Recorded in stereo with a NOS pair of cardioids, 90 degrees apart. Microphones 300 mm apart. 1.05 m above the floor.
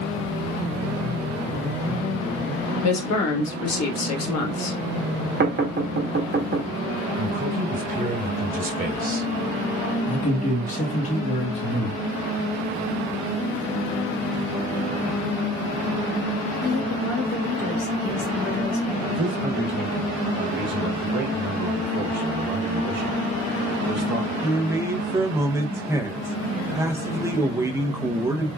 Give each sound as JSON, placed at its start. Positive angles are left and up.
{"t": 2.8, "sound": "a woman speaking", "azimuth_deg": 65, "distance_m": 1.2}
{"t": 5.4, "sound": "knocking", "azimuth_deg": -35, "distance_m": 1.1}
{"t": 7.2, "sound": "a man speaking", "azimuth_deg": -30, "distance_m": 1.4}
{"t": 10.1, "sound": "a man speaking", "azimuth_deg": 25, "distance_m": 1.4}
{"t": 16.6, "sound": "a woman speaking", "azimuth_deg": 50, "distance_m": 1.5}
{"t": 19.1, "sound": "a man speaking", "azimuth_deg": -40, "distance_m": 1.0}
{"t": 24.4, "sound": "a man speaking", "azimuth_deg": -10, "distance_m": 0.6}